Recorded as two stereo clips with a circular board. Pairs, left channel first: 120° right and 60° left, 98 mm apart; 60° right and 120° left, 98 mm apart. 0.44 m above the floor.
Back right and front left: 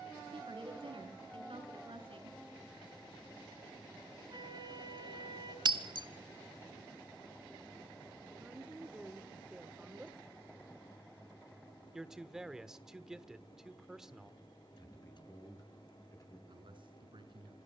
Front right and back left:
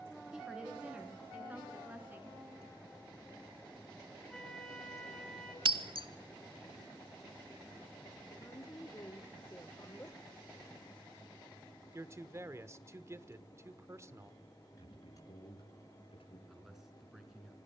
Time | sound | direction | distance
0.3 | a woman speaking | 40° left | 5.5 m
4.3 | a flute | 25° left | 3 m
5.7 | breaking glass | 95° left | 1.0 m
8.3 | a woman speaking | 15° right | 1.0 m
11.9 | a man speaking | 140° left | 1.1 m
14.7 | a man speaking | 70° right | 6 m
16.5 | a man speaking | 35° left | 5.5 m